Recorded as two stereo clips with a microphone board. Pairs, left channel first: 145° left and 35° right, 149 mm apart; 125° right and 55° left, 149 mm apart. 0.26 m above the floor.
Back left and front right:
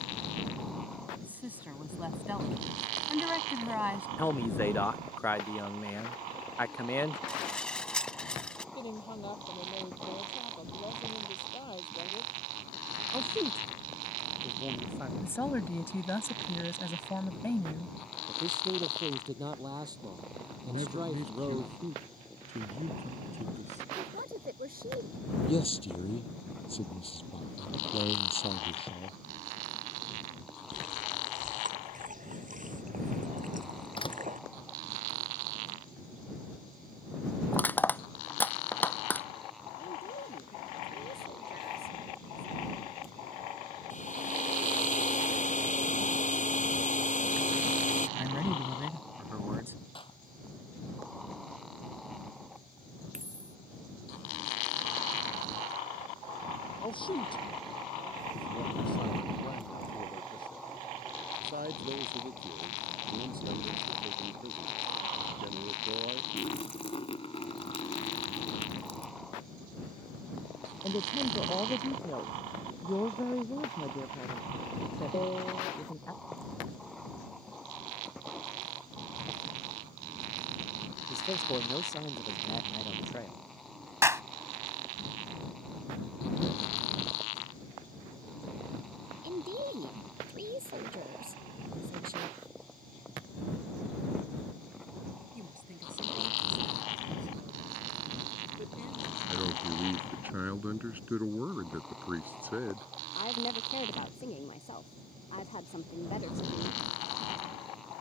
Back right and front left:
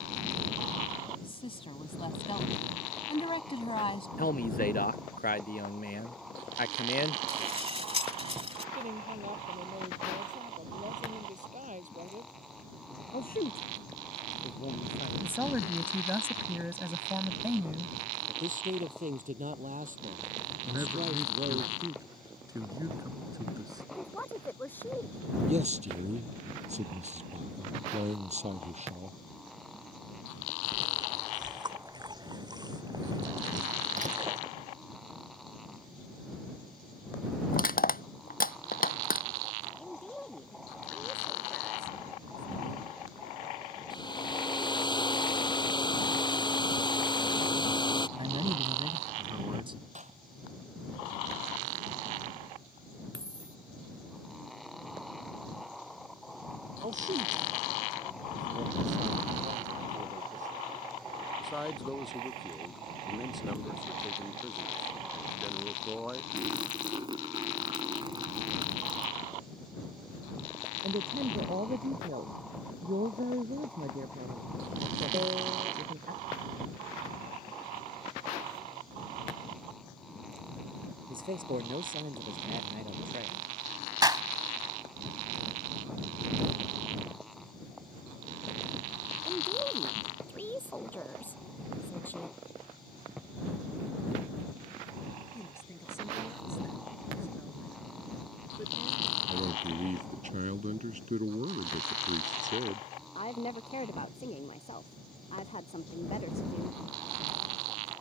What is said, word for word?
His sister was left dumb and directed her eyes. "Tell me, Zadok," cried the young man. "I come in?" Getting hung up on the nose for a top, a blessing in disguise, was it? "Oh, shoot!" The woman sighed. The solar deity thus appears as a form of Anu. But this state of things did not last long. Whenever he rose to you to this. What if it was she? "Yes, dearie," said Missus Parker, laying aside her shawl. Besides those who were killed, immense numbers were taken prisoners. General Troy. And attend to all the details. Your very words, my dear Father. So, with an His folks bore no signs of his mad night on the trail. "Indeed, three soldiers," said she. "You must think of something else." "I don't believe the child understood a word that the priest said." "I've never cared about singing myself. I've had something better to do."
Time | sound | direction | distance
1.2 | a woman speaking | 105° right | ?
4.2 | a man speaking | 140° right | ?
7.3 | dishes clattering | 65° left | ?
8.8 | a woman speaking | 85° left | ?
13.1 | a man speaking | 110° right | ?
15.2 | a woman speaking | 105° left | ?
18.3 | a man speaking | 30° left | ?
20.7 | a man speaking | 5° right | ?
23.9 | a woman speaking | 45° right | ?
25.5 | a man speaking | 95° left | ?
30.7 | chewing | 5° right | ?
34.0 | a door slam | 90° left | ?
37.5 | crushing | 135° right | ?
39.8 | a woman speaking | 150° left | ?
43.9 | a hair dryer | 175° left | ?
48.2 | a man speaking | 30° left | ?
50.0 | a clap | 90° left | ?
53.1 | a dropped coin | 5° right | ?
56.8 | a man speaking | 90° left | ?
61.4 | a man speaking | 35° right | ?
66.3 | a splash | 105° left | ?
70.8 | a woman speaking | 75° left | ?
75.1 | a piano | 95° left | ?
81.1 | a man speaking | 80° left | ?
84.0 | a clap | 20° left | ?
89.2 | a woman speaking | 45° right | ?
95.3 | a woman speaking | 50° right | ?
99.3 | a man speaking | 40° left | ?
103.2 | a woman speaking | 170° right | ?